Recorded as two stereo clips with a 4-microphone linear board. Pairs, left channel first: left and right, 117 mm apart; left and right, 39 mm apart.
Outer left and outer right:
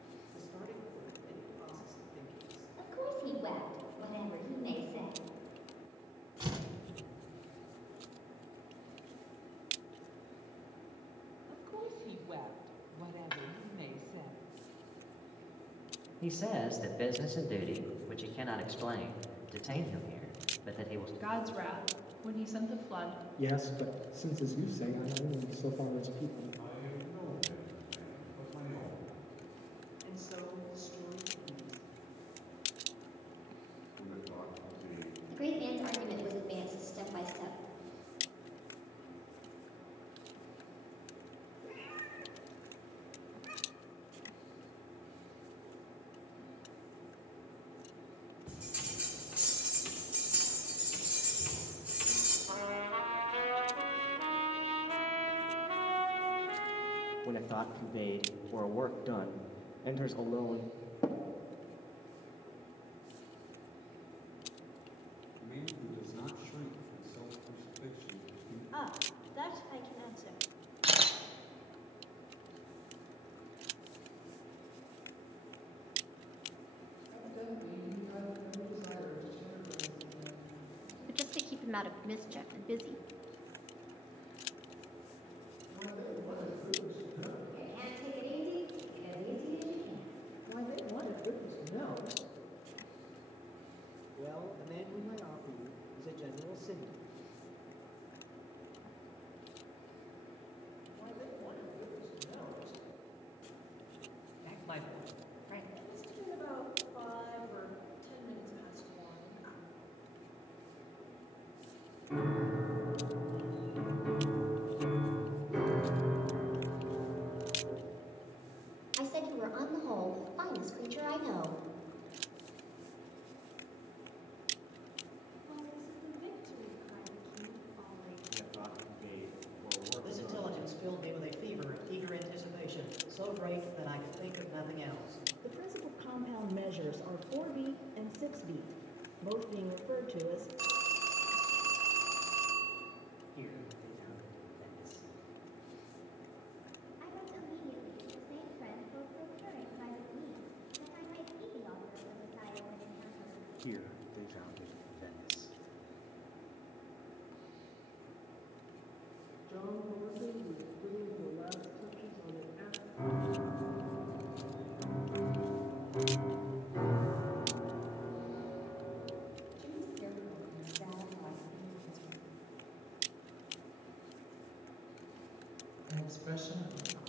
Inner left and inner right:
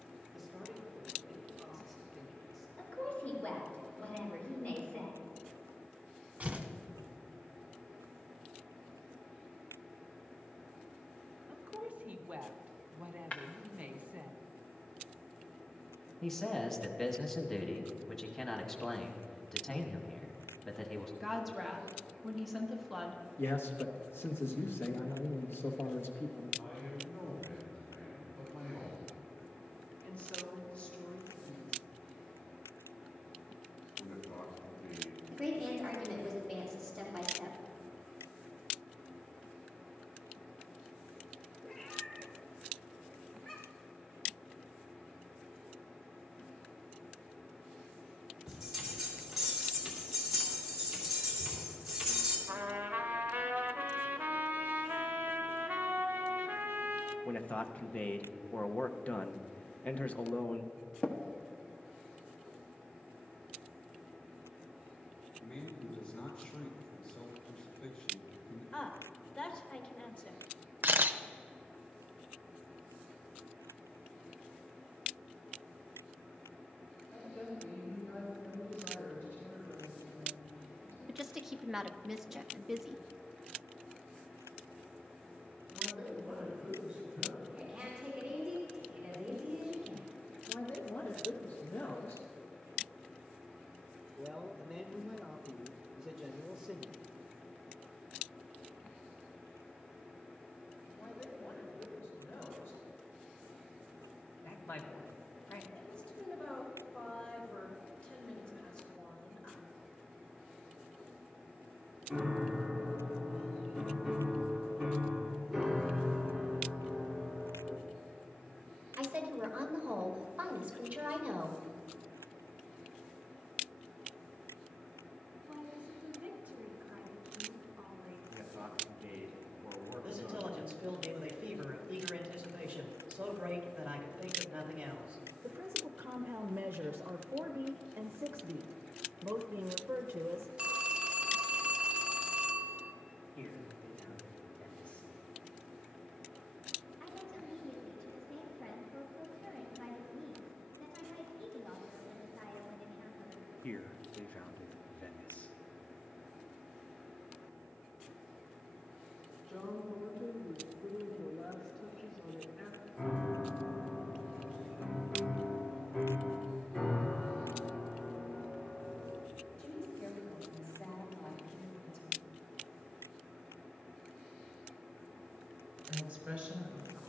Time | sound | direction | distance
0.3 | a man speaking | 5° right (ahead or behind) | 1.9 m
2.8 | a woman speaking | 40° left (ahead or behind) | 3 m
6.4 | tearing paper | 35° right (ahead or behind) | 1.2 m
11.5 | a woman speaking | 40° right (ahead or behind) | 0.9 m
13.3 | breaking glass | 40° left (ahead or behind) | 1.1 m
16.2 | a man speaking | 10° left (ahead or behind) | 1.1 m
21.2 | a woman speaking | 5° right (ahead or behind) | 1.0 m
23.4 | a man speaking | 80° left | 1.3 m
26.6 | a man speaking | 30° left (ahead or behind) | 2.5 m
30.0 | a woman speaking | 35° left (ahead or behind) | 3.5 m
34.0 | a man speaking | 85° left | 1.5 m
35.3 | a woman speaking | 5° left (ahead or behind) | 2.5 m
41.6 | a cat meowing | 35° left (ahead or behind) | 2 m
48.5 | a bell | 10° right (ahead or behind) | 2.5 m
52.5 | a trumpet | 55° right (ahead or behind) | 0.8 m
57.2 | a man speaking | 40° left (ahead or behind) | 0.7 m
61.0 | tapping | 35° left (ahead or behind) | 1.0 m
65.4 | a man speaking | 45° left (ahead or behind) | 1.7 m
68.7 | a woman speaking | 35° left (ahead or behind) | 1.4 m
70.8 | a camera shutter | 55° right (ahead or behind) | 0.6 m
77.1 | a woman speaking | 80° left | 4 m
81.1 | a woman speaking | 10° right (ahead or behind) | 0.7 m
85.7 | a man speaking | 20° right (ahead or behind) | 4.5 m
87.4 | a woman speaking | 25° right (ahead or behind) | 1.8 m
90.5 | a man speaking | 75° left (ahead or behind) | 1.3 m
94.2 | a man speaking | 5° left (ahead or behind) | 0.7 m
101.0 | a man speaking | 70° left (ahead or behind) | 4.5 m
104.4 | a man speaking | 80° left | 1.7 m
105.7 | a woman speaking | 25° left (ahead or behind) | 4 m
112.1 | a piano | centre (ahead or behind) | 1.4 m
119.0 | a woman speaking | 35° right (ahead or behind) | 1.6 m
125.5 | a woman speaking | 45° right (ahead or behind) | 2.5 m
128.3 | a man speaking | 40° right (ahead or behind) | 2 m
130.0 | a man speaking | 30° right (ahead or behind) | 2 m
135.4 | a woman speaking | 90° right | 0.5 m
140.6 | a phone ringing | 25° right (ahead or behind) | 0.8 m
143.3 | a man speaking | 40° left (ahead or behind) | 2 m
147.0 | a woman speaking | 20° left (ahead or behind) | 1.5 m
153.6 | a man speaking | 35° left (ahead or behind) | 0.6 m
159.5 | a woman speaking | 15° left (ahead or behind) | 1.4 m
163.0 | a piano | 30° left (ahead or behind) | 1.4 m
169.6 | a woman speaking | 55° left (ahead or behind) | 3.5 m
175.9 | a woman speaking | 30° right (ahead or behind) | 3.5 m